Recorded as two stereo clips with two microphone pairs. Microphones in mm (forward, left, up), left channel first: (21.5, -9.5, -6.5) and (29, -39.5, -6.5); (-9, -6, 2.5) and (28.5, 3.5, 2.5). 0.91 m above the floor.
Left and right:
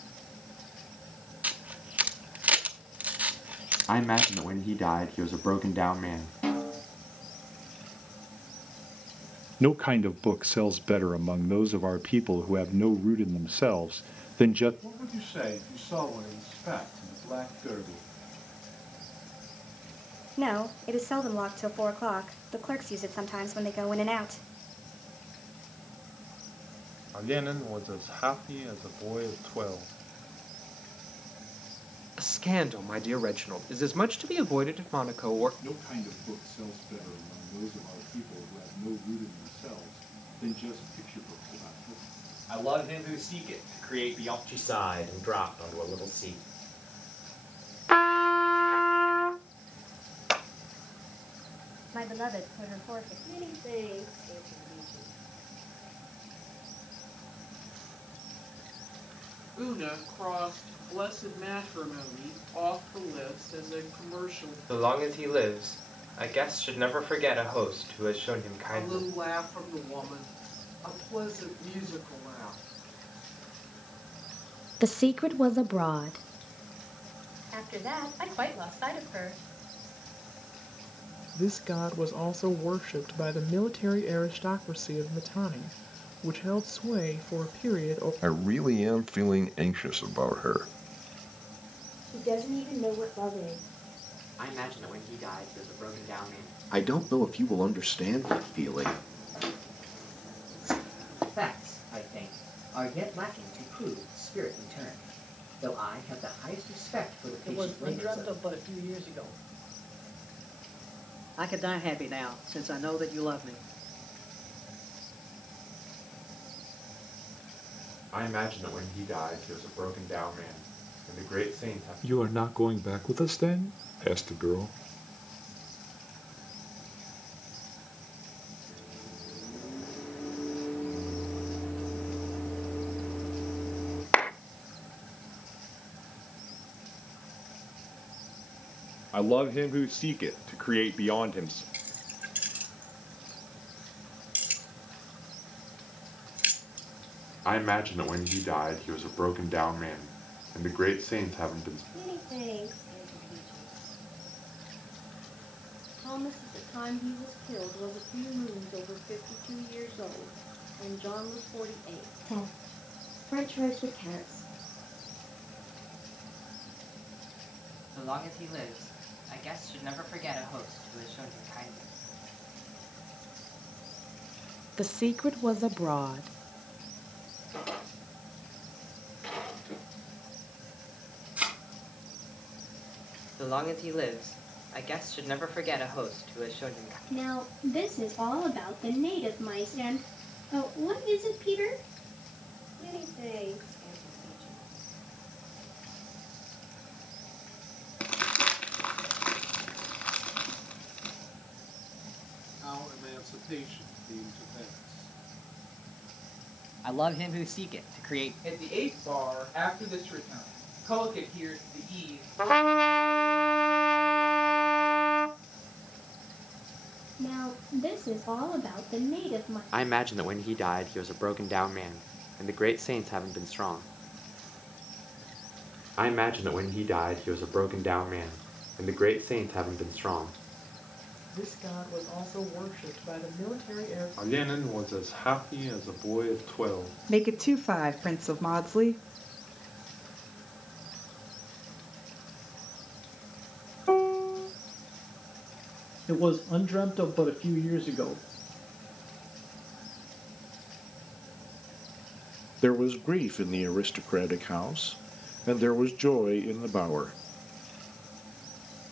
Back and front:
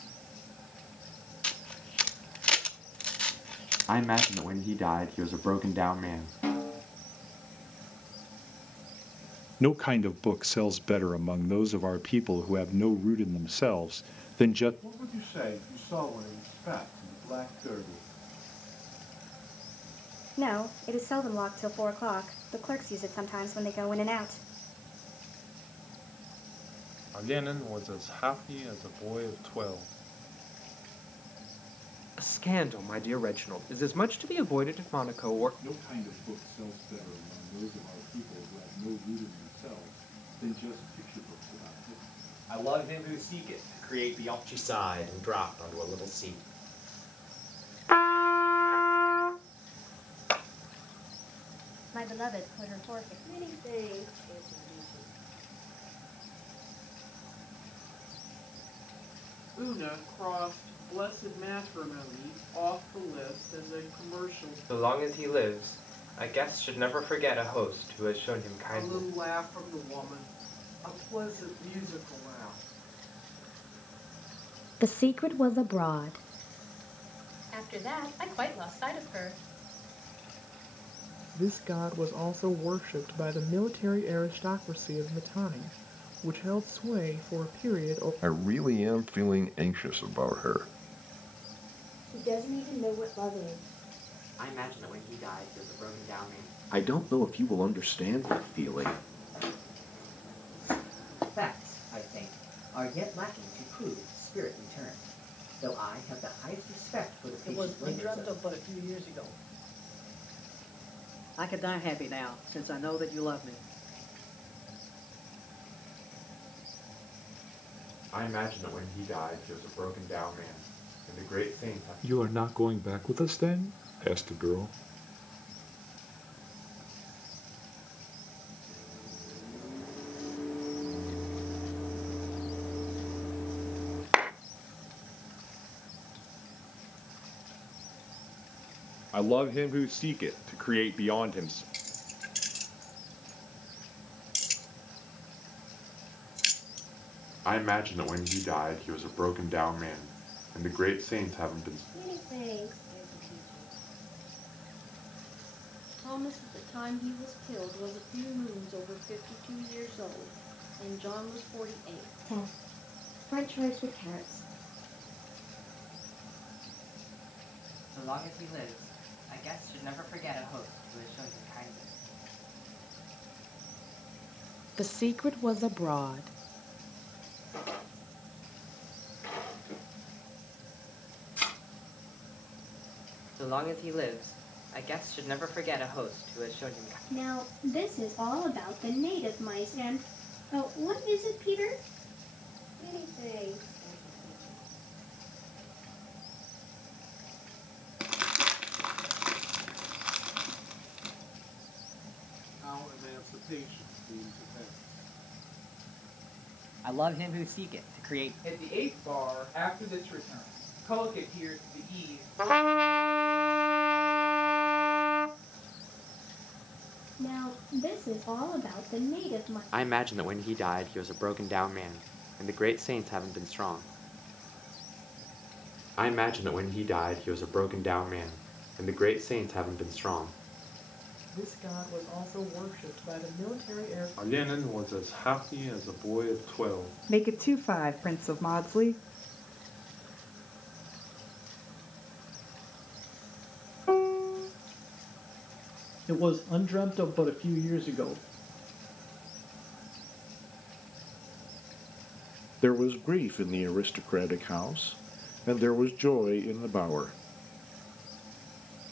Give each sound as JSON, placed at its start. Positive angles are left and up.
{"t": 1.4, "sound": "a camera shutter", "azimuth_deg": -105, "distance_m": 1.0}
{"t": 3.9, "sound": "a man speaking", "azimuth_deg": 60, "distance_m": 1.1}
{"t": 6.4, "sound": "a snare drum", "azimuth_deg": 145, "distance_m": 4.5}
{"t": 9.6, "sound": "a man speaking", "azimuth_deg": -80, "distance_m": 0.5}
{"t": 14.8, "sound": "a man speaking", "azimuth_deg": -170, "distance_m": 5.5}
{"t": 20.4, "sound": "a woman speaking", "azimuth_deg": -170, "distance_m": 1.7}
{"t": 27.1, "sound": "a man speaking", "azimuth_deg": -65, "distance_m": 1.1}
{"t": 32.2, "sound": "a man speaking", "azimuth_deg": -135, "distance_m": 0.8}
{"t": 35.6, "sound": "a man speaking", "azimuth_deg": 160, "distance_m": 6.0}
{"t": 42.5, "sound": "a man speaking", "azimuth_deg": -165, "distance_m": 5.5}
{"t": 44.5, "sound": "a man speaking", "azimuth_deg": 110, "distance_m": 3.5}
{"t": 47.9, "sound": "a trumpet", "azimuth_deg": 175, "distance_m": 0.6}
{"t": 50.3, "sound": "scissors", "azimuth_deg": -155, "distance_m": 0.9}
{"t": 51.9, "sound": "a woman speaking", "azimuth_deg": -75, "distance_m": 1.8}
{"t": 53.2, "sound": "a woman speaking", "azimuth_deg": -145, "distance_m": 3.0}
{"t": 59.6, "sound": "a woman speaking", "azimuth_deg": -145, "distance_m": 6.5}
{"t": 64.7, "sound": "a man speaking", "azimuth_deg": -140, "distance_m": 3.5}
{"t": 68.7, "sound": "a woman speaking", "azimuth_deg": 160, "distance_m": 7.5}
{"t": 74.8, "sound": "a woman speaking", "azimuth_deg": -160, "distance_m": 0.6}
{"t": 77.5, "sound": "a woman speaking", "azimuth_deg": -90, "distance_m": 3.5}
{"t": 81.3, "sound": "a woman speaking", "azimuth_deg": 25, "distance_m": 0.6}
{"t": 88.2, "sound": "a man speaking", "azimuth_deg": -15, "distance_m": 0.7}
{"t": 92.1, "sound": "a woman speaking", "azimuth_deg": -175, "distance_m": 2.5}
{"t": 94.4, "sound": "a man speaking", "azimuth_deg": 175, "distance_m": 7.0}
{"t": 96.7, "sound": "a man speaking", "azimuth_deg": 165, "distance_m": 1.3}
{"t": 98.2, "sound": "footsteps", "azimuth_deg": 175, "distance_m": 4.5}
{"t": 101.4, "sound": "a man speaking", "azimuth_deg": -170, "distance_m": 5.0}
{"t": 107.5, "sound": "a man speaking", "azimuth_deg": -120, "distance_m": 3.0}
{"t": 111.4, "sound": "a man speaking", "azimuth_deg": -130, "distance_m": 1.7}
{"t": 118.1, "sound": "a man speaking", "azimuth_deg": -145, "distance_m": 4.0}
{"t": 122.0, "sound": "a man speaking", "azimuth_deg": 25, "distance_m": 0.8}
{"t": 128.7, "sound": "a microwave", "azimuth_deg": 145, "distance_m": 5.0}
{"t": 134.1, "sound": "a clap", "azimuth_deg": 75, "distance_m": 1.0}
{"t": 139.1, "sound": "a man speaking", "azimuth_deg": 135, "distance_m": 0.7}
{"t": 141.7, "sound": "keys jangling", "azimuth_deg": -80, "distance_m": 1.4}
{"t": 147.4, "sound": "a man speaking", "azimuth_deg": 135, "distance_m": 2.5}
{"t": 151.9, "sound": "a woman speaking", "azimuth_deg": -145, "distance_m": 5.5}
{"t": 156.0, "sound": "a woman speaking", "azimuth_deg": 105, "distance_m": 1.9}
{"t": 162.2, "sound": "a woman speaking", "azimuth_deg": 145, "distance_m": 1.7}
{"t": 167.9, "sound": "a man speaking", "azimuth_deg": -165, "distance_m": 7.0}
{"t": 174.8, "sound": "a woman speaking", "azimuth_deg": -85, "distance_m": 0.7}
{"t": 177.5, "sound": "a drawer", "azimuth_deg": 160, "distance_m": 6.0}
{"t": 181.4, "sound": "a thud", "azimuth_deg": -120, "distance_m": 4.0}
{"t": 183.4, "sound": "a man speaking", "azimuth_deg": 150, "distance_m": 2.0}
{"t": 187.1, "sound": "a woman speaking", "azimuth_deg": 160, "distance_m": 6.5}
{"t": 192.8, "sound": "a woman speaking", "azimuth_deg": -170, "distance_m": 6.0}
{"t": 198.0, "sound": "crumpling", "azimuth_deg": 75, "distance_m": 1.9}
{"t": 202.6, "sound": "a man speaking", "azimuth_deg": -175, "distance_m": 5.5}
{"t": 206.8, "sound": "a man speaking", "azimuth_deg": 30, "distance_m": 0.8}
{"t": 208.4, "sound": "a woman speaking", "azimuth_deg": -145, "distance_m": 5.0}
{"t": 212.4, "sound": "a trumpet", "azimuth_deg": 50, "distance_m": 0.7}
{"t": 217.2, "sound": "a woman speaking", "azimuth_deg": -175, "distance_m": 2.0}
{"t": 219.7, "sound": "a man speaking", "azimuth_deg": 40, "distance_m": 0.7}
{"t": 226.0, "sound": "a man speaking", "azimuth_deg": -95, "distance_m": 1.8}
{"t": 231.3, "sound": "a woman speaking", "azimuth_deg": 145, "distance_m": 4.0}
{"t": 234.2, "sound": "a man speaking", "azimuth_deg": 145, "distance_m": 1.8}
{"t": 237.1, "sound": "a woman speaking", "azimuth_deg": -155, "distance_m": 1.0}
{"t": 243.9, "sound": "a piano", "azimuth_deg": 150, "distance_m": 1.6}
{"t": 246.1, "sound": "a man speaking", "azimuth_deg": 140, "distance_m": 1.2}
{"t": 252.6, "sound": "a man speaking", "azimuth_deg": 160, "distance_m": 0.7}